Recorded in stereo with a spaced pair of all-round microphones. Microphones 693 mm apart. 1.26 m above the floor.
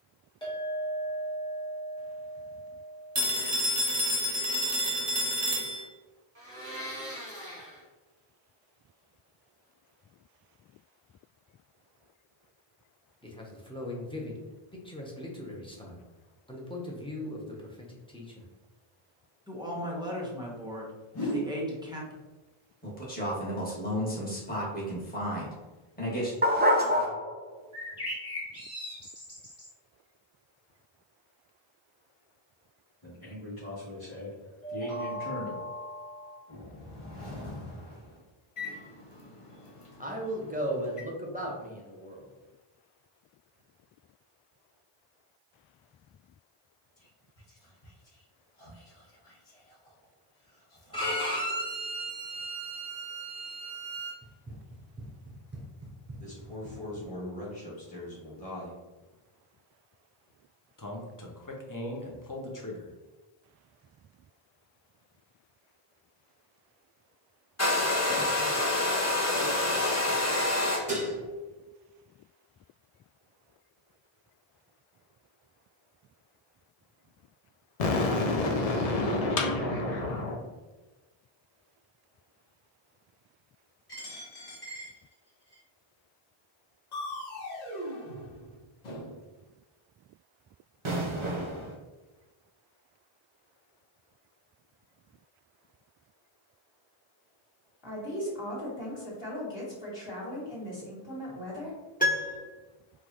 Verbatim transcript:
It has a flowing, vivid, picturesque literary style, and the point of view of the prophetic teacher. To all my letters, my lord, and the aide de camp. We'll put you off in the most lonesome spot we can find, and I guess you... An angry toss of his head, the aide turned. I will go and look about me in the world. This poor Forsworn wretch upstairs will die. Tom took quick aim and pulled the trigger. Are these all the thanks a fellow gets for traveling in this inclement weather?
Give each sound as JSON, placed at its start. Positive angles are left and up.
{"t": 0.4, "sound": "a clink", "side_deg": 5, "distance_m": 1.7}
{"t": 3.1, "sound": "a phone ringing", "side_deg": -40, "distance_m": 0.8}
{"t": 6.3, "sound": "a blender", "side_deg": -20, "distance_m": 1.2}
{"t": 13.2, "sound": "a man speaking", "side_deg": 10, "distance_m": 0.7}
{"t": 19.5, "sound": "a woman speaking", "side_deg": -5, "distance_m": 0.9}
{"t": 21.1, "sound": "a whoosh", "side_deg": 35, "distance_m": 1.1}
{"t": 22.8, "sound": "a man speaking", "side_deg": 15, "distance_m": 1.5}
{"t": 26.4, "sound": "a dog barking", "side_deg": -15, "distance_m": 0.7}
{"t": 27.7, "sound": "a bird", "side_deg": 20, "distance_m": 1.6}
{"t": 33.0, "sound": "a man speaking", "side_deg": 20, "distance_m": 1.8}
{"t": 34.6, "sound": "a chime", "side_deg": -30, "distance_m": 1.2}
{"t": 36.5, "sound": "a whoosh", "side_deg": 20, "distance_m": 1.6}
{"t": 38.6, "sound": "a microwave", "side_deg": 50, "distance_m": 0.8}
{"t": 40.0, "sound": "a man speaking", "side_deg": -15, "distance_m": 0.7}
{"t": 47.0, "sound": "whispering", "side_deg": 55, "distance_m": 1.3}
{"t": 50.9, "sound": "a violin", "side_deg": 5, "distance_m": 1.0}
{"t": 54.2, "sound": "running footsteps", "side_deg": 0, "distance_m": 1.8}
{"t": 56.2, "sound": "a man speaking", "side_deg": 10, "distance_m": 1.8}
{"t": 60.8, "sound": "a man speaking", "side_deg": 30, "distance_m": 0.7}
{"t": 67.6, "sound": "a hair dryer", "side_deg": 25, "distance_m": 0.7}
{"t": 70.9, "sound": "dishes clattering", "side_deg": -35, "distance_m": 1.4}
{"t": 77.8, "sound": "an explosion", "side_deg": 60, "distance_m": 0.7}
{"t": 79.4, "sound": "a snare drum", "side_deg": 65, "distance_m": 0.6}
{"t": 83.9, "sound": "a dropped coin", "side_deg": 35, "distance_m": 1.4}
{"t": 86.9, "sound": "crushing", "side_deg": 75, "distance_m": 0.9}
{"t": 90.8, "sound": "an explosion", "side_deg": -45, "distance_m": 0.7}
{"t": 97.8, "sound": "a woman speaking", "side_deg": 35, "distance_m": 1.6}
{"t": 102.0, "sound": "a piano", "side_deg": 10, "distance_m": 1.0}